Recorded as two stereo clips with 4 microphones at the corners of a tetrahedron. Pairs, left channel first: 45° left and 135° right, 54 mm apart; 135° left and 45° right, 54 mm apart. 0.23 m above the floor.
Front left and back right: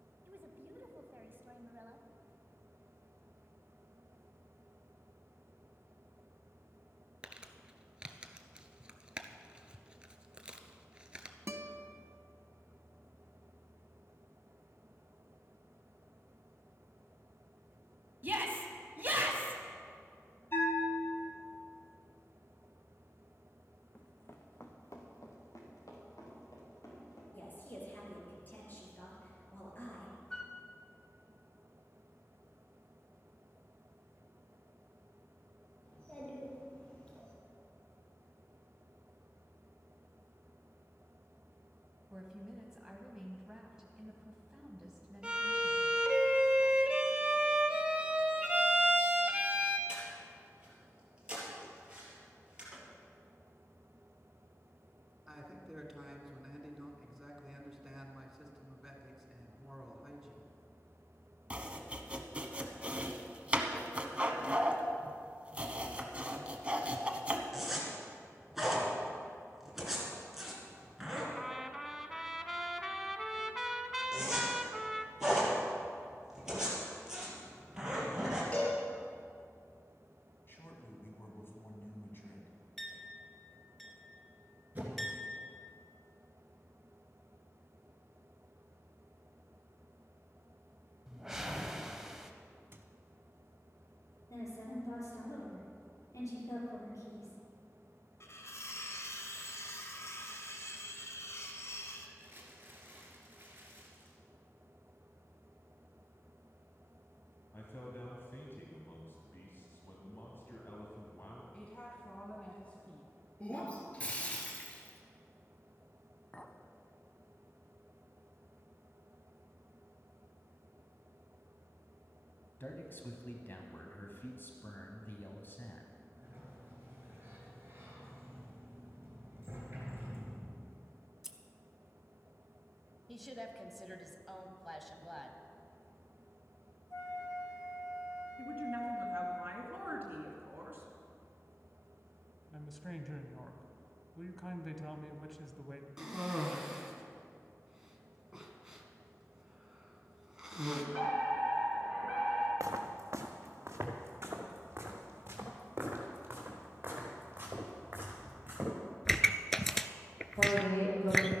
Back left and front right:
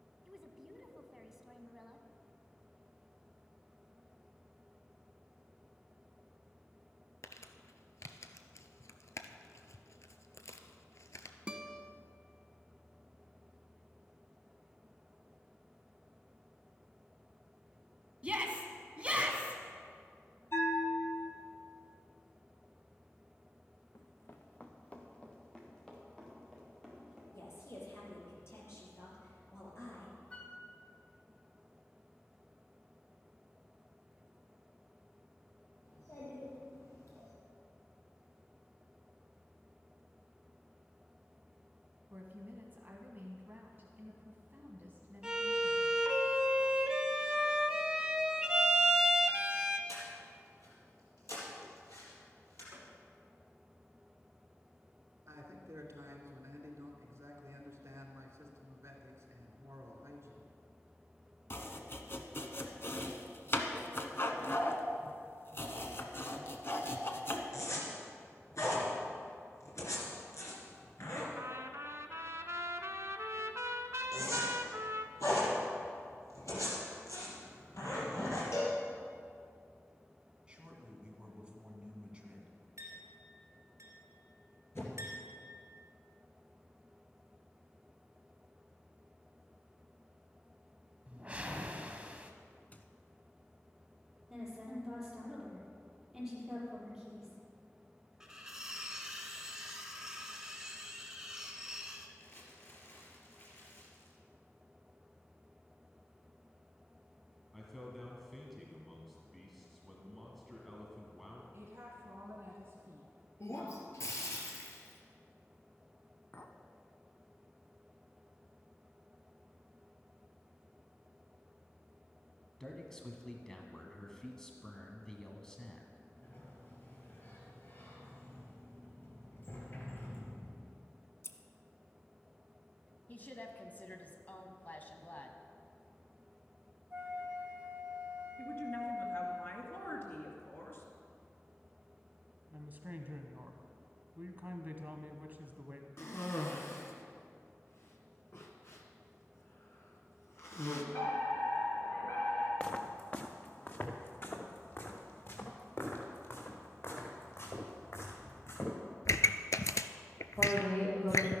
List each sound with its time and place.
0.2 s a woman speaking: 125° right, 1.2 m
7.2 s crumpling: 155° left, 0.8 m
11.5 s a guitar: 110° right, 0.7 m
18.2 s a shout: 100° right, 1.5 m
20.5 s a bell: 95° left, 2 m
23.9 s running footsteps: 110° left, 1.2 m; by 27.2 s 50° left, 5.5 m
27.3 s a woman speaking: 100° left, 4.5 m
30.3 s a flute: 100° left, 1.4 m
35.9 s a child speaking: 115° left, 4.5 m
42.1 s a woman speaking: 60° right, 1.3 m
45.2 s a violin: 100° right, 0.8 m
49.9 s breathing: 155° left, 4 m
52.7 s a gunshot: 60° right, 1.8 m
55.3 s a man speaking: 50° right, 2.5 m
61.5 s chopping: 165° left, 1.1 m
67.5 s a zipper: 140° left, 3 m
71.4 s a trumpet: 50° right, 0.8 m
74.1 s a zipper: 145° left, 4 m
78.5 s a cowbell: 110° left, 4 m
80.5 s a man speaking: 20° left, 2.5 m
82.8 s a clink: 40° right, 3 m
84.8 s a whoosh: 165° left, 2.5 m
91.1 s a whoosh: 60° right, 1.0 m
92.7 s a squeak: 170° right, 0.8 m
94.3 s a woman speaking: 40° left, 6 m
98.2 s cutlery clinking: 35° left, 1.4 m
102.2 s crumpling: 175° left, 3 m
107.5 s a man speaking: 45° left, 1.7 m
111.5 s a woman speaking: 15° right, 1.8 m
113.4 s breaking glass: 110° left, 2.5 m
116.3 s a clink: 110° left, 0.9 m
122.6 s a man speaking: 65° left, 1.3 m
126.2 s a sliding door: straight behind, 4 m
131.2 s scissors: 145° left, 0.8 m
133.1 s a woman speaking: 135° left, 1.1 m
136.9 s a flute: 25° left, 3.5 m
138.4 s a woman speaking: 175° left, 2.5 m
142.5 s a woman speaking: 40° right, 1.1 m
146.0 s a cough: 150° left, 2 m
150.9 s a fire alarm: 140° left, 5.5 m
152.6 s footsteps: 155° right, 1.4 m; by 158.7 s 170° left, 5.5 m
159.1 s a pop: 130° left, 0.5 m
160.3 s a woman speaking: 75° left, 4 m